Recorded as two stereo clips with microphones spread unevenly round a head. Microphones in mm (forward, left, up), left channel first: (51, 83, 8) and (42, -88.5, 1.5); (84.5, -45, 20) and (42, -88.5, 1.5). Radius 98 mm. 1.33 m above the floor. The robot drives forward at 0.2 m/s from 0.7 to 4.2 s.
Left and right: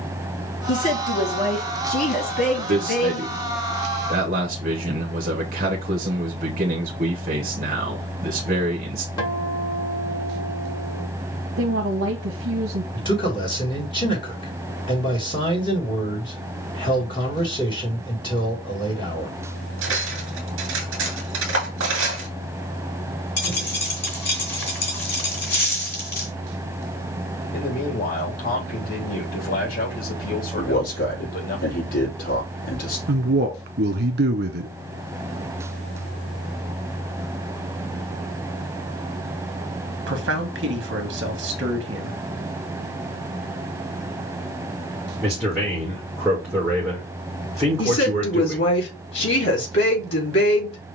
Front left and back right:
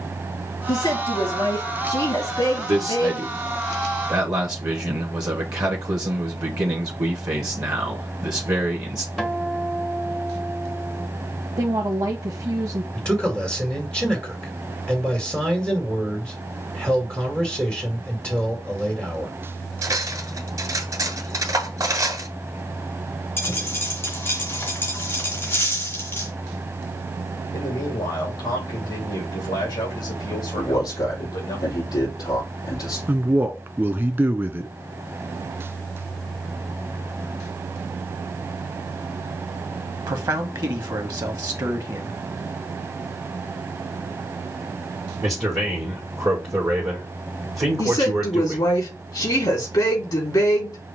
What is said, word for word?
He said to his wife, "She has begged this and begged." That last vision was of a cataclysm whose beginnings we face now, this very instant. They want to light the fuse. And he took a lesson in Chinook, and by signs and words, held conversation until a late hour. In the meanwhile, Tom continued to flash out his appeals for help. Was guided, but nothing. And he did talk into. And what will he do with it? Profound pity for himself stirred him. Mister Vane, croaked the raven, think he what you are doing. He said to his wife, "She has begged and begged."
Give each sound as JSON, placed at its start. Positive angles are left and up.
{"t": 0.7, "sound": "a woman speaking", "azimuth_deg": 50, "distance_m": 3.5}
{"t": 2.6, "sound": "a man speaking", "azimuth_deg": -135, "distance_m": 0.8}
{"t": 9.2, "sound": "a guitar", "azimuth_deg": 125, "distance_m": 1.0}
{"t": 11.6, "sound": "a woman speaking", "azimuth_deg": -125, "distance_m": 1.0}
{"t": 12.9, "sound": "a man speaking", "azimuth_deg": 155, "distance_m": 1.6}
{"t": 19.8, "sound": "cutlery clinking", "azimuth_deg": -115, "distance_m": 1.8}
{"t": 23.4, "sound": "a dropped coin", "azimuth_deg": 95, "distance_m": 2.5}
{"t": 27.5, "sound": "a man speaking", "azimuth_deg": 60, "distance_m": 3.5}
{"t": 30.6, "sound": "a man speaking", "azimuth_deg": 60, "distance_m": 3.0}
{"t": 33.1, "sound": "a man speaking", "azimuth_deg": -90, "distance_m": 0.7}
{"t": 40.1, "sound": "a man speaking", "azimuth_deg": -130, "distance_m": 1.4}
{"t": 45.2, "sound": "a man speaking", "azimuth_deg": 180, "distance_m": 1.3}
{"t": 47.8, "sound": "a woman speaking", "azimuth_deg": 75, "distance_m": 3.0}